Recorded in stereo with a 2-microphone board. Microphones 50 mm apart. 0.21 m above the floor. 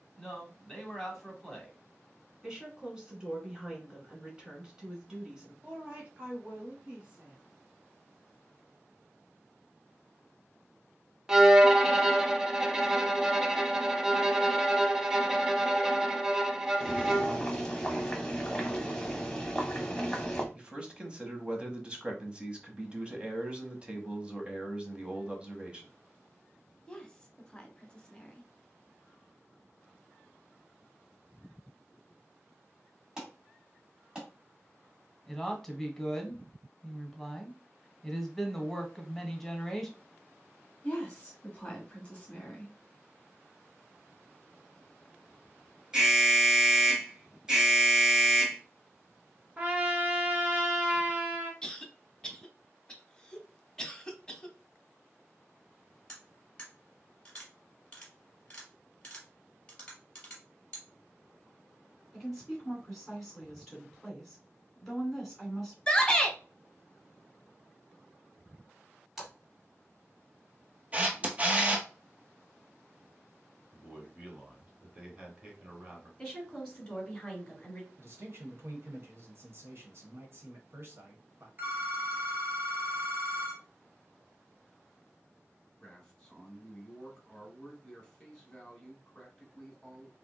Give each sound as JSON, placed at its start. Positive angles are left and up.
{"t": 0.2, "sound": "a man speaking", "side_deg": 5, "distance_m": 1.6}
{"t": 2.4, "sound": "a woman speaking", "side_deg": -15, "distance_m": 2.0}
{"t": 5.6, "sound": "a woman speaking", "side_deg": -25, "distance_m": 1.7}
{"t": 11.3, "sound": "a violin", "side_deg": -10, "distance_m": 0.5}
{"t": 16.8, "sound": "boiling", "side_deg": 15, "distance_m": 0.9}
{"t": 20.6, "sound": "a man speaking", "side_deg": -20, "distance_m": 1.0}
{"t": 26.9, "sound": "a woman speaking", "side_deg": 15, "distance_m": 1.0}
{"t": 33.2, "sound": "an alarm", "side_deg": -10, "distance_m": 2.0}
{"t": 35.3, "sound": "a woman speaking", "side_deg": 5, "distance_m": 1.2}
{"t": 40.8, "sound": "a woman speaking", "side_deg": 20, "distance_m": 2.5}
{"t": 45.9, "sound": "an alarm", "side_deg": -10, "distance_m": 2.0}
{"t": 49.6, "sound": "a trumpet", "side_deg": -30, "distance_m": 1.4}
{"t": 51.6, "sound": "a cough", "side_deg": 15, "distance_m": 1.0}
{"t": 56.1, "sound": "cutlery clinking", "side_deg": 20, "distance_m": 2.5}
{"t": 62.1, "sound": "a woman speaking", "side_deg": 5, "distance_m": 2.5}
{"t": 65.9, "sound": "a shout", "side_deg": 20, "distance_m": 1.1}
{"t": 69.2, "sound": "a splash", "side_deg": -5, "distance_m": 2.5}
{"t": 70.9, "sound": "a camera shutter", "side_deg": -25, "distance_m": 1.1}
{"t": 73.7, "sound": "a man speaking", "side_deg": -15, "distance_m": 2.0}
{"t": 76.2, "sound": "a woman speaking", "side_deg": 10, "distance_m": 2.5}
{"t": 78.0, "sound": "a man speaking", "side_deg": -55, "distance_m": 1.6}
{"t": 81.6, "sound": "a phone ringing", "side_deg": -40, "distance_m": 1.2}
{"t": 85.8, "sound": "a man speaking", "side_deg": 15, "distance_m": 2.0}